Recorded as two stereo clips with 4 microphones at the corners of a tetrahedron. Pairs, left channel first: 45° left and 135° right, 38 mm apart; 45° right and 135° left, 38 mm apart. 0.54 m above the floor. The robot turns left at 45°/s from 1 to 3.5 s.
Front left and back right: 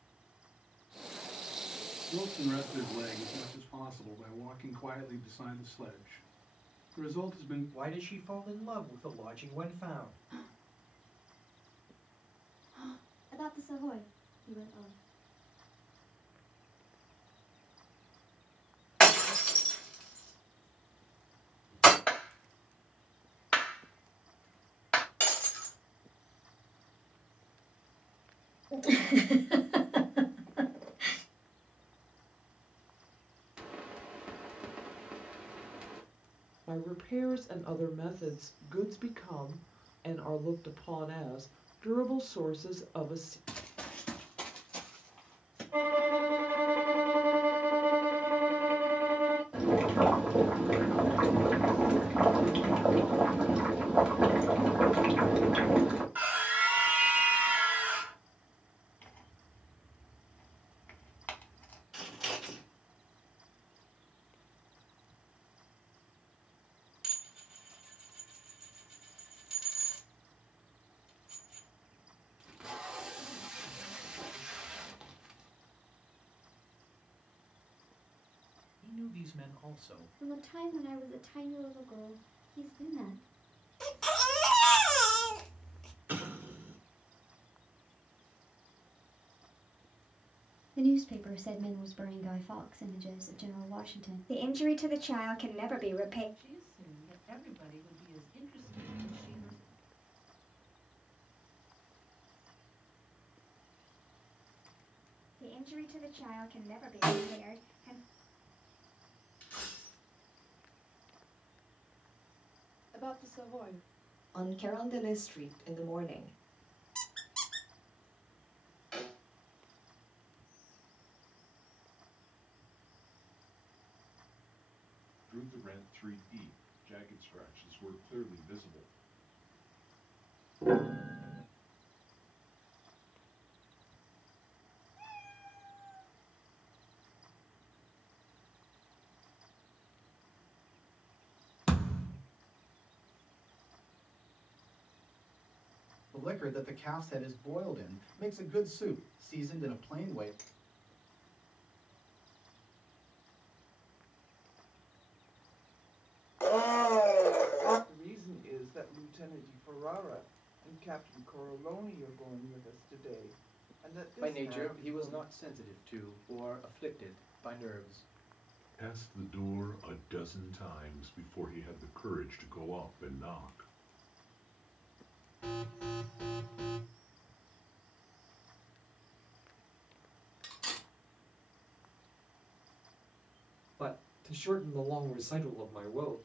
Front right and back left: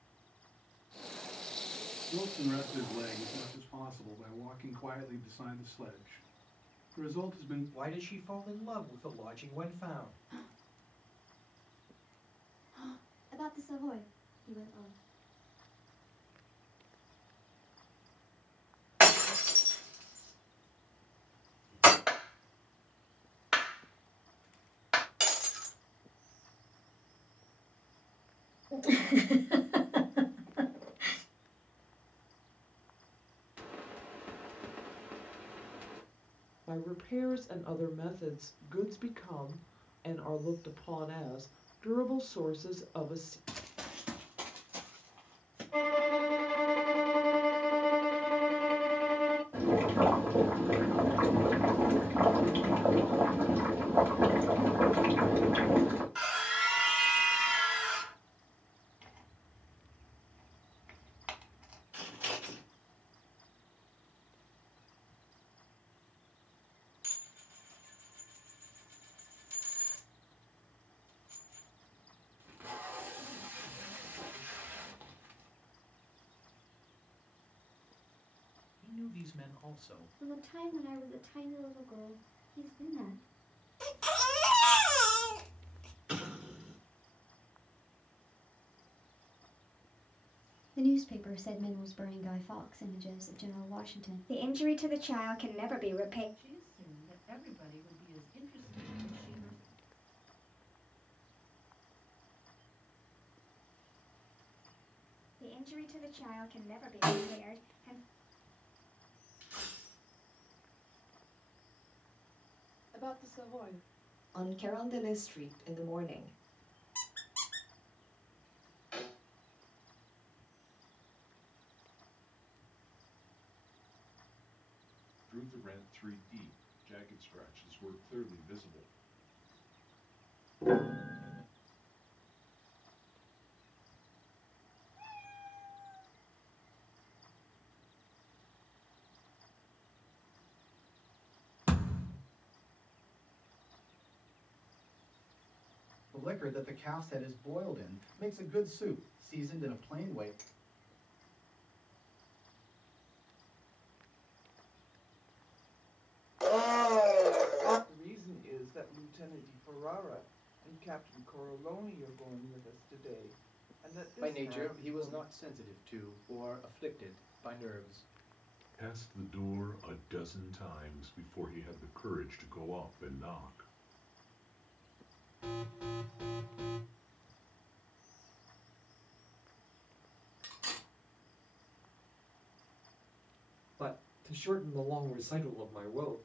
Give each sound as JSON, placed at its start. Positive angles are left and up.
{"t": 2.1, "sound": "a man speaking", "azimuth_deg": 170, "distance_m": 2.0}
{"t": 7.7, "sound": "a man speaking", "azimuth_deg": -130, "distance_m": 1.0}
{"t": 10.3, "sound": "a gasp", "azimuth_deg": -155, "distance_m": 0.8}
{"t": 13.3, "sound": "a woman speaking", "azimuth_deg": 20, "distance_m": 0.9}
{"t": 19.0, "sound": "breaking glass", "azimuth_deg": 115, "distance_m": 1.9}
{"t": 22.1, "sound": "a clap", "azimuth_deg": 70, "distance_m": 1.0}
{"t": 25.2, "sound": "breaking glass", "azimuth_deg": 65, "distance_m": 0.8}
{"t": 28.7, "sound": "a giggle", "azimuth_deg": 135, "distance_m": 1.3}
{"t": 33.6, "sound": "a pop", "azimuth_deg": 165, "distance_m": 1.1}
{"t": 36.7, "sound": "a woman speaking", "azimuth_deg": -80, "distance_m": 0.6}
{"t": 43.5, "sound": "running footsteps", "azimuth_deg": 15, "distance_m": 0.5}
{"t": 45.7, "sound": "a violin", "azimuth_deg": -135, "distance_m": 0.6}
{"t": 49.5, "sound": "boiling", "azimuth_deg": 155, "distance_m": 1.2}
{"t": 56.1, "sound": "a scream", "azimuth_deg": -160, "distance_m": 1.1}
{"t": 59.0, "sound": "tearing paper", "azimuth_deg": 80, "distance_m": 0.8}
{"t": 61.9, "sound": "scissors", "azimuth_deg": 135, "distance_m": 1.5}
{"t": 67.0, "sound": "dishes clattering", "azimuth_deg": 145, "distance_m": 2.0}
{"t": 72.4, "sound": "tape being pulled", "azimuth_deg": 155, "distance_m": 0.5}
{"t": 78.8, "sound": "a man speaking", "azimuth_deg": -100, "distance_m": 0.7}
{"t": 80.2, "sound": "a woman speaking", "azimuth_deg": 160, "distance_m": 1.3}
{"t": 83.8, "sound": "a baby crying", "azimuth_deg": -10, "distance_m": 0.7}
{"t": 86.1, "sound": "an explosion", "azimuth_deg": -160, "distance_m": 1.0}
{"t": 90.8, "sound": "a woman speaking", "azimuth_deg": -100, "distance_m": 0.9}
{"t": 94.3, "sound": "a woman speaking", "azimuth_deg": 130, "distance_m": 0.8}
{"t": 96.4, "sound": "a woman speaking", "azimuth_deg": 155, "distance_m": 1.9}
{"t": 98.6, "sound": "a drawer", "azimuth_deg": -155, "distance_m": 0.8}
{"t": 105.4, "sound": "a woman speaking", "azimuth_deg": -135, "distance_m": 1.5}
{"t": 107.0, "sound": "a snare drum", "azimuth_deg": 120, "distance_m": 1.9}
{"t": 109.4, "sound": "a dropped coin", "azimuth_deg": 95, "distance_m": 1.4}
{"t": 112.9, "sound": "a woman speaking", "azimuth_deg": 0, "distance_m": 0.9}
{"t": 114.3, "sound": "a woman speaking", "azimuth_deg": 45, "distance_m": 1.1}
{"t": 117.0, "sound": "a squeak", "azimuth_deg": -20, "distance_m": 0.7}
{"t": 118.9, "sound": "a snare drum", "azimuth_deg": -10, "distance_m": 1.1}
{"t": 125.3, "sound": "a man speaking", "azimuth_deg": -125, "distance_m": 0.9}
{"t": 130.6, "sound": "a piano", "azimuth_deg": -140, "distance_m": 0.7}
{"t": 135.0, "sound": "a cat meowing", "azimuth_deg": 125, "distance_m": 1.6}
{"t": 141.7, "sound": "a thud", "azimuth_deg": 115, "distance_m": 1.2}
{"t": 146.1, "sound": "a man speaking", "azimuth_deg": 100, "distance_m": 2.0}
{"t": 150.4, "sound": "a finger snap", "azimuth_deg": 100, "distance_m": 1.9}
{"t": 156.4, "sound": "a blender", "azimuth_deg": 40, "distance_m": 0.5}
{"t": 157.9, "sound": "a woman speaking", "azimuth_deg": 175, "distance_m": 1.2}
{"t": 164.2, "sound": "a man speaking", "azimuth_deg": 75, "distance_m": 0.8}
{"t": 168.8, "sound": "a man speaking", "azimuth_deg": 45, "distance_m": 0.7}
{"t": 175.4, "sound": "an alarm", "azimuth_deg": 90, "distance_m": 1.6}
{"t": 180.4, "sound": "cutlery clinking", "azimuth_deg": 120, "distance_m": 1.0}
{"t": 183.8, "sound": "a man speaking", "azimuth_deg": 150, "distance_m": 2.0}